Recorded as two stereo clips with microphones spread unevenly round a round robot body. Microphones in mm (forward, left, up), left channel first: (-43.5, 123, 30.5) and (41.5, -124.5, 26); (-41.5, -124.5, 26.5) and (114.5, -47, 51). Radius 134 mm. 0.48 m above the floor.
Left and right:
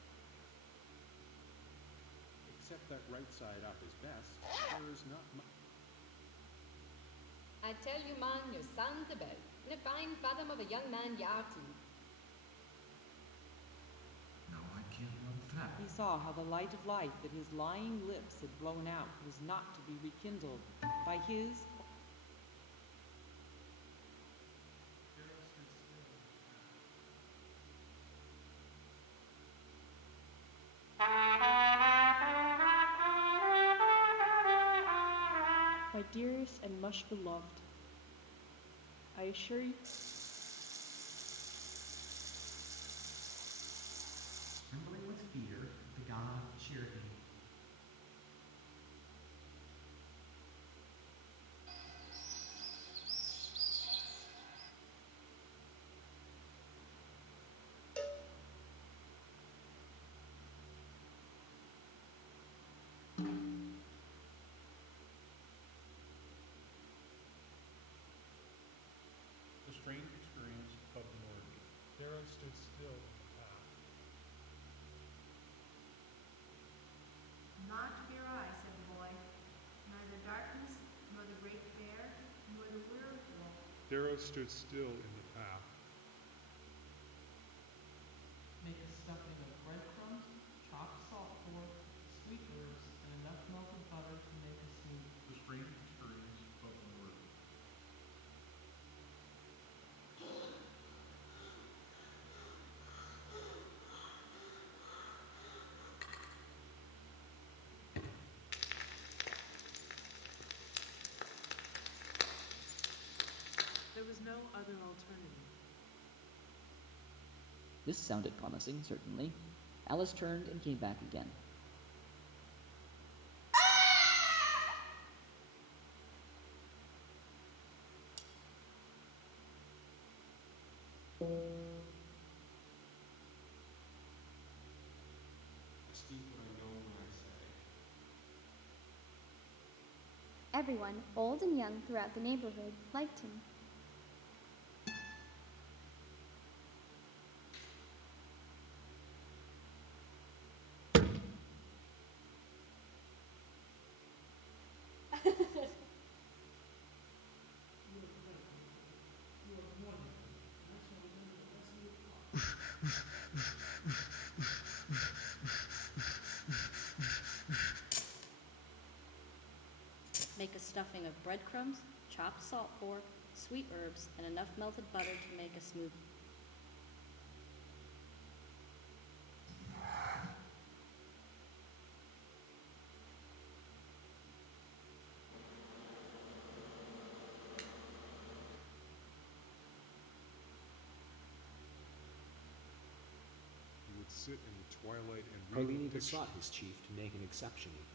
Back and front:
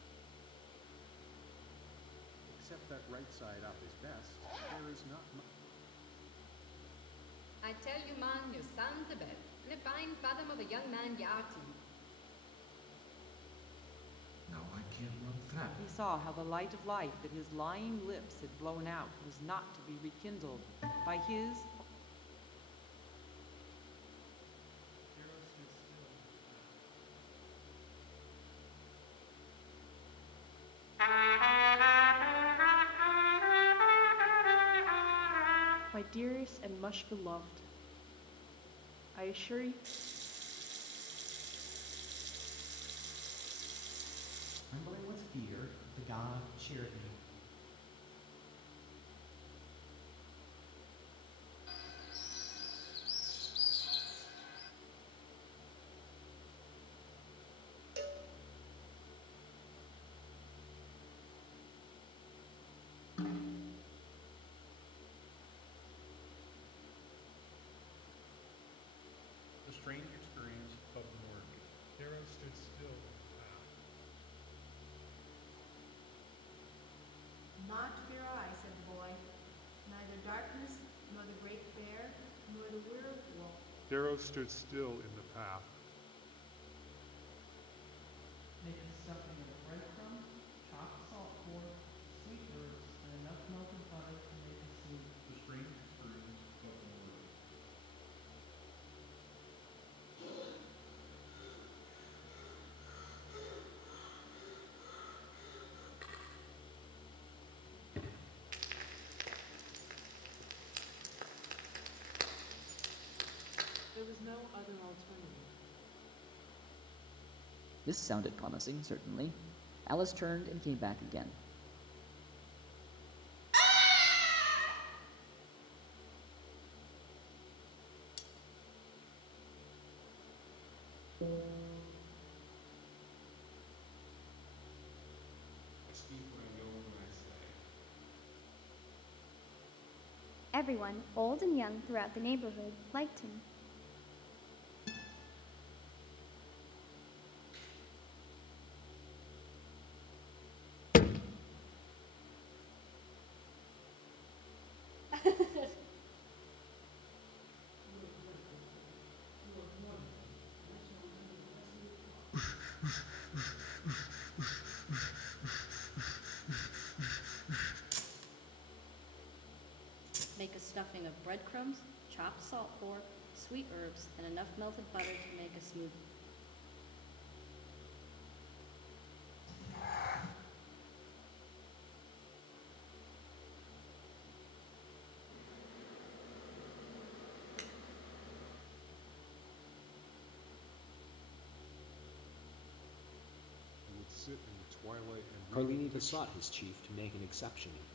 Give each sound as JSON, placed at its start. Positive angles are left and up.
{"t": 2.5, "sound": "a man speaking", "azimuth_deg": 85, "distance_m": 1.0}
{"t": 4.4, "sound": "a zipper", "azimuth_deg": 115, "distance_m": 0.6}
{"t": 7.6, "sound": "a woman speaking", "azimuth_deg": 175, "distance_m": 1.9}
{"t": 14.5, "sound": "a man speaking", "azimuth_deg": -40, "distance_m": 5.0}
{"t": 15.8, "sound": "a woman speaking", "azimuth_deg": 135, "distance_m": 1.1}
{"t": 20.8, "sound": "a guitar", "azimuth_deg": 140, "distance_m": 3.0}
{"t": 25.1, "sound": "a man speaking", "azimuth_deg": -15, "distance_m": 7.0}
{"t": 31.0, "sound": "a trumpet", "azimuth_deg": -145, "distance_m": 2.5}
{"t": 35.9, "sound": "a woman speaking", "azimuth_deg": 130, "distance_m": 1.0}
{"t": 39.8, "sound": "a running tap", "azimuth_deg": 5, "distance_m": 1.6}
{"t": 44.7, "sound": "a man speaking", "azimuth_deg": -30, "distance_m": 3.5}
{"t": 51.7, "sound": "a bird", "azimuth_deg": -135, "distance_m": 1.2}
{"t": 58.0, "sound": "a cowbell", "azimuth_deg": 25, "distance_m": 1.6}
{"t": 63.2, "sound": "a snare drum", "azimuth_deg": 170, "distance_m": 6.0}
{"t": 69.7, "sound": "a man speaking", "azimuth_deg": -130, "distance_m": 2.5}
{"t": 72.0, "sound": "a man speaking", "azimuth_deg": 175, "distance_m": 2.5}
{"t": 77.6, "sound": "a woman speaking", "azimuth_deg": -35, "distance_m": 4.5}
{"t": 83.9, "sound": "a man speaking", "azimuth_deg": -50, "distance_m": 1.2}
{"t": 88.6, "sound": "a woman speaking", "azimuth_deg": 120, "distance_m": 3.5}
{"t": 95.3, "sound": "a man speaking", "azimuth_deg": 80, "distance_m": 5.5}
{"t": 100.2, "sound": "breathing", "azimuth_deg": 175, "distance_m": 5.0}
{"t": 106.0, "sound": "a drawer", "azimuth_deg": 110, "distance_m": 4.0}
{"t": 108.5, "sound": "frying", "azimuth_deg": 65, "distance_m": 1.7}
{"t": 114.0, "sound": "a woman speaking", "azimuth_deg": 90, "distance_m": 1.4}
{"t": 117.9, "sound": "a man speaking", "azimuth_deg": -35, "distance_m": 0.7}
{"t": 123.5, "sound": "a scream", "azimuth_deg": 10, "distance_m": 4.5}
{"t": 128.2, "sound": "cutlery clinking", "azimuth_deg": -135, "distance_m": 1.5}
{"t": 131.2, "sound": "a piano", "azimuth_deg": 20, "distance_m": 4.0}
{"t": 135.9, "sound": "a man speaking", "azimuth_deg": 35, "distance_m": 5.5}
{"t": 140.5, "sound": "a woman speaking", "azimuth_deg": -125, "distance_m": 1.0}
{"t": 144.9, "sound": "a guitar", "azimuth_deg": 165, "distance_m": 4.0}
{"t": 147.5, "sound": "a gunshot", "azimuth_deg": 75, "distance_m": 7.0}
{"t": 150.9, "sound": "a thud", "azimuth_deg": -115, "distance_m": 0.6}
{"t": 155.1, "sound": "laughter", "azimuth_deg": -15, "distance_m": 1.2}
{"t": 157.9, "sound": "a man speaking", "azimuth_deg": 80, "distance_m": 8.0}
{"t": 162.3, "sound": "breathing", "azimuth_deg": 165, "distance_m": 0.7}
{"t": 167.9, "sound": "crumpling", "azimuth_deg": 50, "distance_m": 1.2}
{"t": 170.4, "sound": "a woman speaking", "azimuth_deg": 60, "distance_m": 1.2}
{"t": 175.0, "sound": "a finger snap", "azimuth_deg": 35, "distance_m": 9.0}
{"t": 179.5, "sound": "a cat meowing", "azimuth_deg": -125, "distance_m": 1.4}
{"t": 185.3, "sound": "boiling", "azimuth_deg": 155, "distance_m": 3.0}
{"t": 187.6, "sound": "a crack", "azimuth_deg": -20, "distance_m": 1.6}
{"t": 193.9, "sound": "a man speaking", "azimuth_deg": 80, "distance_m": 0.8}
{"t": 195.5, "sound": "a man speaking", "azimuth_deg": -125, "distance_m": 0.9}